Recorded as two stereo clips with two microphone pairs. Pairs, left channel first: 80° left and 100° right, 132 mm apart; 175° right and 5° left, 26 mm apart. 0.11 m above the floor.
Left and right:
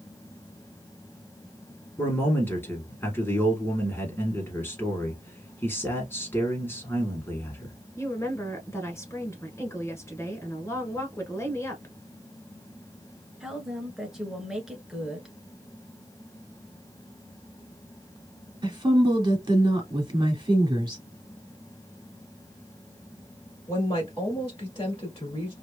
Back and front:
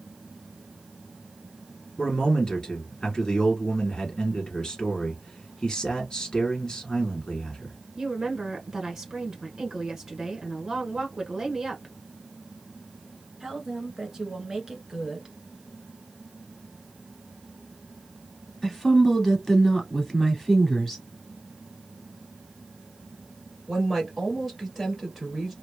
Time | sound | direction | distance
2.0 | a man speaking | 140° left | 2 m
8.0 | a woman speaking | 55° left | 1.3 m
13.4 | a woman speaking | 25° right | 1.2 m
18.6 | a woman speaking | 115° right | 1.9 m
23.7 | a woman speaking | 100° left | 2.0 m